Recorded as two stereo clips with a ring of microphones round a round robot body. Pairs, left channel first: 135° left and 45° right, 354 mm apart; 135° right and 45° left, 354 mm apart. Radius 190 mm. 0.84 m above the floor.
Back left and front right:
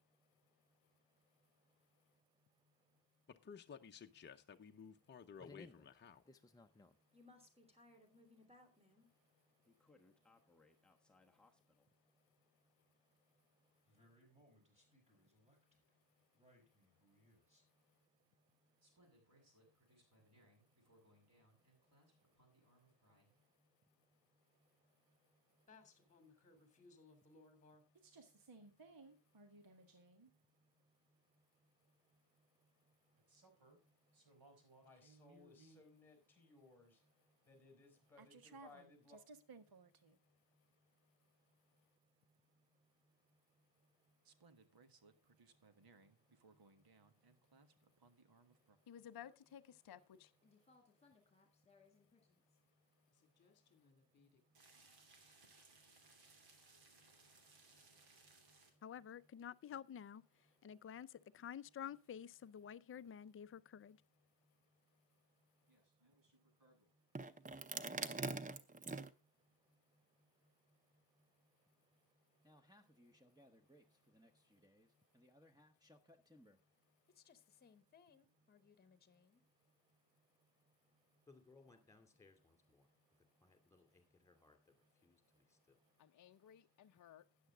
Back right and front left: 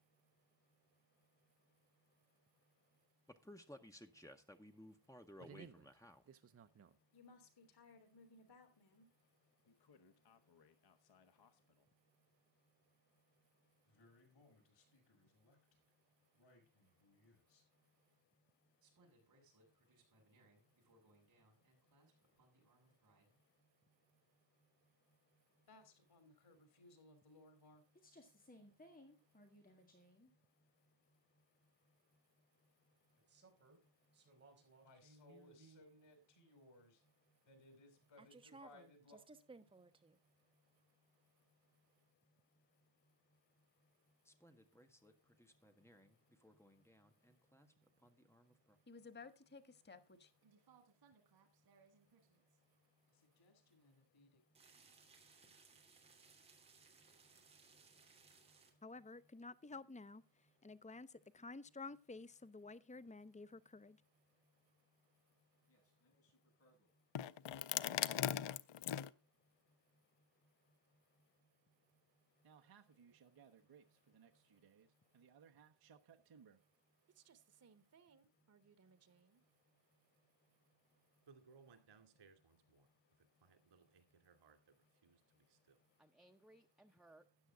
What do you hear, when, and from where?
3.3 s a man speaking: 155° left, 0.8 m
5.4 s a man speaking: 60° left, 0.7 m
7.1 s a woman speaking: 120° right, 3.5 m
9.7 s a man speaking: 135° right, 1.2 m
13.9 s a man speaking: 115° right, 7.5 m
18.8 s a man speaking: 5° left, 7 m
25.7 s a woman speaking: 155° right, 3 m
27.9 s a woman speaking: 70° right, 1.8 m
33.2 s a man speaking: 15° right, 5 m
34.8 s a woman speaking: 140° right, 5 m
38.2 s a woman speaking: 30° right, 1.2 m
44.2 s a man speaking: 55° right, 1.6 m
48.9 s a woman speaking: 165° left, 1.2 m
50.4 s a woman speaking: 65° left, 1.9 m
53.1 s a woman speaking: 165° right, 2.5 m
54.5 s boiling: 30° right, 3 m
58.8 s a woman speaking: 165° left, 0.5 m
65.7 s a man speaking: 80° right, 8.5 m
67.2 s dripping: 115° right, 0.5 m
72.4 s a man speaking: 35° left, 1.1 m
77.1 s a woman speaking: 80° left, 1.2 m
81.3 s a man speaking: 55° left, 2.5 m
86.0 s a woman speaking: 135° left, 0.6 m